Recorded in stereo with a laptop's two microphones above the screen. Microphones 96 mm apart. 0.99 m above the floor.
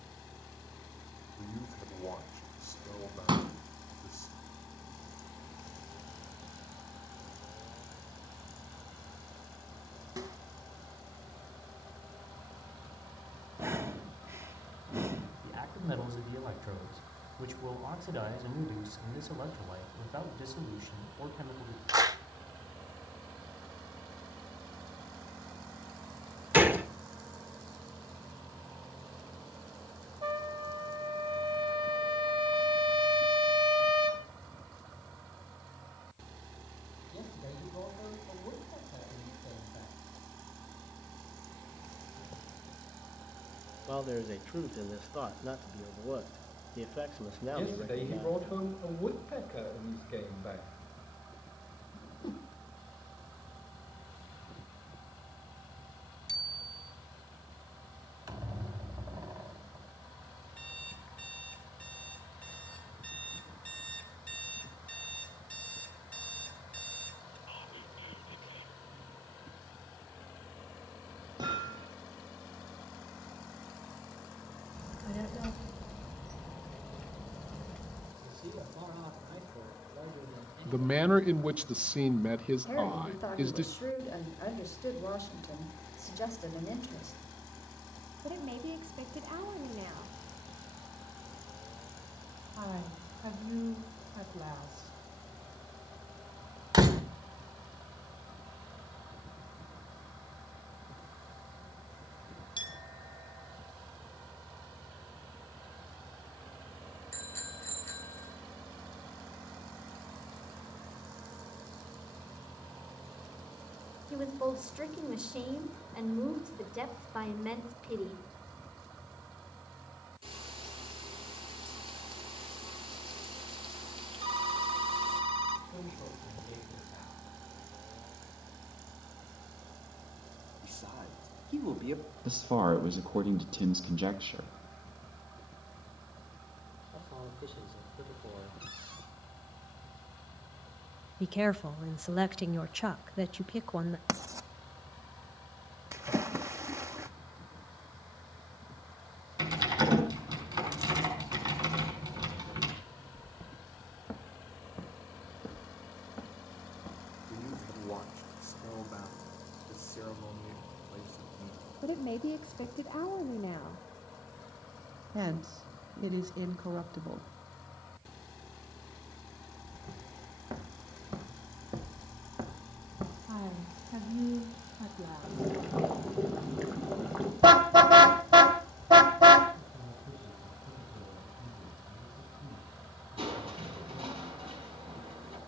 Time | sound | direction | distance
1.4 | a man speaking | 30° left (ahead or behind) | 3 m
3.3 | a pop | 60° right (ahead or behind) | 1.5 m
10.2 | a snare drum | 40° right (ahead or behind) | 3 m
13.6 | breathing | 30° right (ahead or behind) | 0.5 m
15.4 | a man speaking | 50° right (ahead or behind) | 2.5 m
21.9 | a clap | 40° right (ahead or behind) | 0.6 m
26.5 | a gunshot | 20° right (ahead or behind) | 0.8 m
30.2 | a trumpet | 65° right (ahead or behind) | 4 m
37.1 | a man speaking | 55° left (ahead or behind) | 4.5 m
43.9 | a man speaking | 10° right (ahead or behind) | 0.8 m
47.5 | a man speaking | 15° left (ahead or behind) | 4 m
51.9 | a whoosh | 55° left (ahead or behind) | 1.4 m
56.3 | a bicycle bell | 50° left (ahead or behind) | 2.5 m
58.3 | a squeak | 45° right (ahead or behind) | 2.5 m
60.6 | an alarm clock | 15° left (ahead or behind) | 4.5 m
67.5 | whispering | 70° left (ahead or behind) | 3.5 m
71.4 | hammering | 55° right (ahead or behind) | 10 m
74.8 | a child speaking | 5° left (ahead or behind) | 2.5 m
78.2 | a man speaking | 55° right (ahead or behind) | 4.5 m
80.7 | a man speaking | 15° right (ahead or behind) | 1.1 m
82.7 | a woman speaking | 35° left (ahead or behind) | 3.5 m
88.2 | a woman speaking | 70° right (ahead or behind) | 2 m
92.6 | a woman speaking | 50° right (ahead or behind) | 4 m
96.7 | a door slam | 45° right (ahead or behind) | 2.5 m
102.6 | a clink | 60° left (ahead or behind) | 5 m
107.1 | a bicycle bell | 30° left (ahead or behind) | 4.5 m
114.1 | a woman speaking | 10° right (ahead or behind) | 4 m
120.2 | frying | 75° right (ahead or behind) | 4.5 m
124.2 | a phone ringing | 80° right | 1.9 m
125.7 | a man speaking | 45° left (ahead or behind) | 7.5 m
130.6 | a man speaking | 80° right | 1.9 m
132.2 | a man speaking | 60° right (ahead or behind) | 0.9 m
136.9 | a man speaking | 70° right (ahead or behind) | 4 m
138.6 | a cupboard door | 70° right (ahead or behind) | 4 m
141.2 | a woman speaking | 5° right (ahead or behind) | 0.8 m
144.1 | writing | 35° right (ahead or behind) | 0.9 m
145.9 | a splash | 30° right (ahead or behind) | 0.7 m
149.4 | typing on a keyboard | 50° right (ahead or behind) | 5.5 m
153.2 | footsteps | 10° left (ahead or behind) | 1.8 m
157.3 | a man speaking | 30° left (ahead or behind) | 3 m
161.8 | a woman speaking | 60° left (ahead or behind) | 0.7 m
165.1 | a woman speaking | 45° right (ahead or behind) | 0.8 m
169.7 | footsteps | 55° right (ahead or behind) | 5 m
173.3 | a woman speaking | 50° right (ahead or behind) | 1.9 m
175.2 | boiling | 5° right (ahead or behind) | 6 m
177.4 | a car horn | 55° right (ahead or behind) | 2 m
179.6 | a man speaking | 55° right (ahead or behind) | 6.5 m
183.2 | crushing | 80° right | 7 m